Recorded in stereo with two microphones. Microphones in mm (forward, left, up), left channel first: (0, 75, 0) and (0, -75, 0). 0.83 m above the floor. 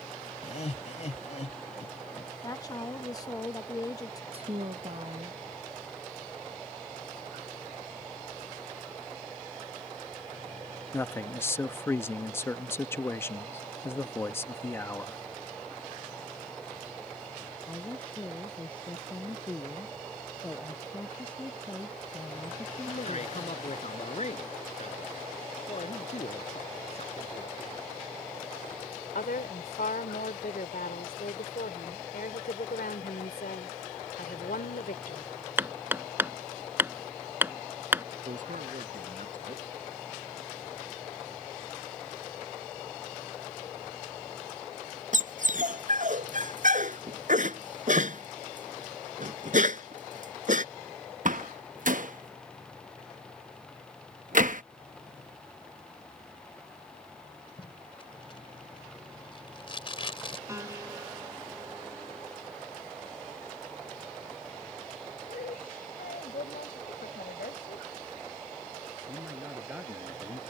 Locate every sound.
0.4 s laughter: 45° left (ahead or behind)
2.4 s a woman speaking: 25° left (ahead or behind)
4.3 s a woman speaking: 40° right (ahead or behind)
10.9 s a man speaking: 15° left (ahead or behind)
17.7 s a woman speaking: 10° left (ahead or behind)
22.9 s a man speaking: 50° left (ahead or behind)
29.1 s a woman speaking: 80° left
35.6 s hammering: 15° right (ahead or behind)
38.2 s a man speaking: 60° right (ahead or behind)
45.1 s a dog barking: 60° right (ahead or behind)
51.2 s a door slam: 60° right (ahead or behind)
57.6 s tape being pulled: 35° left (ahead or behind)
60.5 s a piano: 20° right (ahead or behind)
65.3 s a woman speaking: 75° left (ahead or behind)
69.1 s a man speaking: 10° right (ahead or behind)